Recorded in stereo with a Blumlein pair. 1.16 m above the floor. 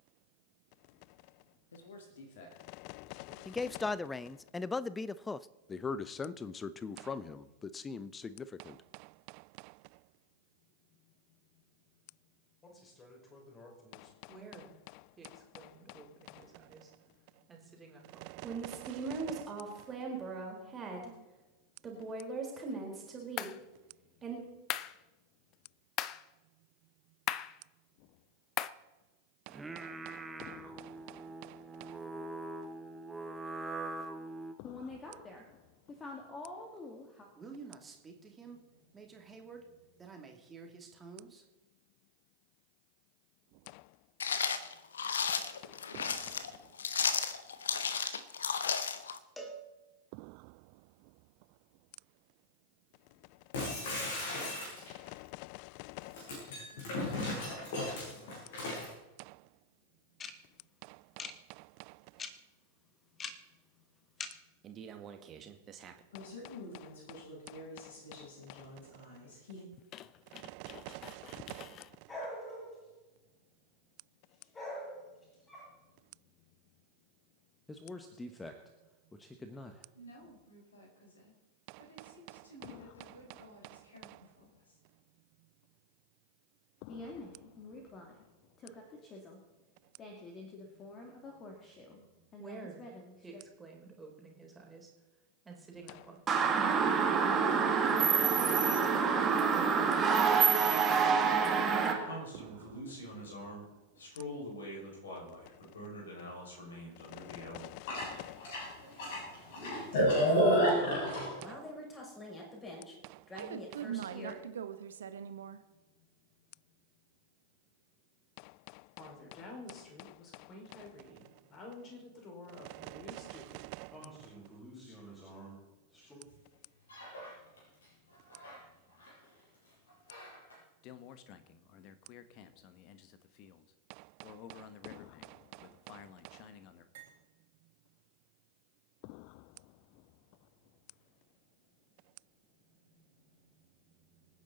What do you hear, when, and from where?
1.7 s a man speaking: 70° left, 1.8 m; by 3.4 s 35° left, 3.5 m
3.5 s a man speaking: 15° left, 0.6 m
5.7 s a man speaking: 20° left, 0.8 m
12.6 s a man speaking: 25° left, 5 m
14.3 s a woman speaking: 15° right, 4 m
18.4 s a woman speaking: 20° right, 4 m
23.4 s a clap: 35° left, 0.6 m
29.5 s singing: 5° right, 1.2 m
34.6 s a woman speaking: 20° left, 2 m
37.4 s a man speaking: 15° right, 3 m
44.2 s chewing: 65° left, 0.9 m
49.4 s a cowbell: 10° left, 2.5 m
53.5 s breaking glass: 55° left, 6.5 m
60.2 s ticking: 25° left, 1.3 m
64.6 s a man speaking: 25° right, 2 m
66.1 s a woman speaking: 60° left, 8.5 m
69.7 s a squeak: 35° left, 0.5 m
72.1 s a dog barking: 20° left, 9 m
77.7 s a man speaking: 15° left, 1.2 m
80.0 s a woman speaking: 70° left, 5.5 m
86.9 s a woman speaking: 30° left, 2.5 m
92.4 s a woman speaking: 10° right, 4 m
96.3 s a siren: 20° right, 2.5 m
102.0 s a man speaking: 60° left, 6 m
107.9 s chewing: 50° left, 7.5 m
111.4 s a woman speaking: 20° left, 6.5 m
113.3 s a woman speaking: 65° right, 1.3 m
119.0 s a woman speaking: 30° left, 5 m
123.9 s a man speaking: 10° left, 6.5 m
126.2 s a squeak: 65° left, 7.5 m
130.8 s a man speaking: 40° left, 1.4 m
136.9 s cutlery clinking: 55° right, 3.5 m